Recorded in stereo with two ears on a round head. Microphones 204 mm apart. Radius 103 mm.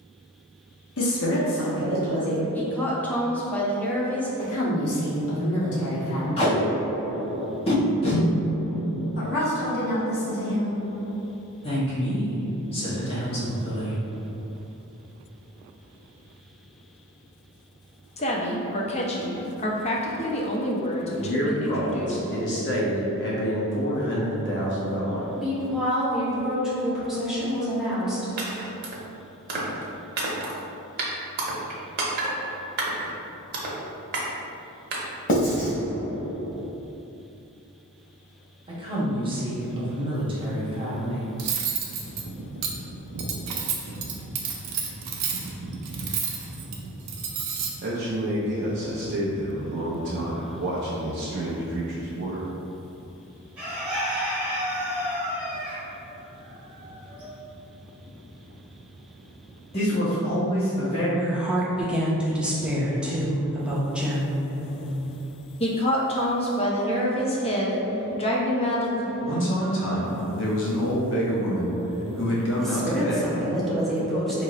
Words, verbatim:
The spirit sounded was a He caught Tonks by the hair of his head. The comely seat of a military family. But Rostock did not listen to him. Thank me, said the damsel of the lake. Savvy, or catchy, are practically the only words which Jerry Crockett and his estate had been four hundred thousand dollars. Meanwhile, the approach of the procession was announced. I come, you see, of a military family. As you may guess, I stayed there a long time, watching these strange creatures work. This was always the very her heart began to despair, too, about Jem. He caught Tonks by the hair of his head, dragged him out of the... Once on a time, there was an old beggar woman who had gone out to bed.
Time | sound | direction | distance
1.0 | a woman speaking | 65° left (ahead or behind) | 1.2 m
2.5 | a woman speaking | 5° left (ahead or behind) | 0.7 m
4.4 | a woman speaking | 70° left (ahead or behind) | 1.3 m
6.4 | tape being pulled | 25° left (ahead or behind) | 1.7 m
9.2 | a woman speaking | 45° left (ahead or behind) | 1.4 m
11.6 | a woman speaking | 25° left (ahead or behind) | 1.6 m
18.2 | a woman speaking | 30° left (ahead or behind) | 0.6 m
21.2 | a man speaking | 50° left (ahead or behind) | 1.1 m
25.4 | a woman speaking | centre (ahead or behind) | 2.0 m
28.4 | chopping | 45° right (ahead or behind) | 0.8 m
35.3 | writing | 40° left (ahead or behind) | 1.9 m
38.7 | a woman speaking | 25° right (ahead or behind) | 1.4 m
41.4 | cutlery clinking | 75° right (ahead or behind) | 0.6 m
47.8 | a man speaking | 50° right (ahead or behind) | 0.6 m
53.6 | a bird | 5° right (ahead or behind) | 1.7 m
59.7 | a man speaking | 30° left (ahead or behind) | 1.4 m
61.2 | a woman speaking | 5° right (ahead or behind) | 0.6 m
65.6 | a woman speaking | 25° left (ahead or behind) | 0.7 m
69.2 | a man speaking | 55° left (ahead or behind) | 1.0 m
72.6 | a woman speaking | centre (ahead or behind) | 1.1 m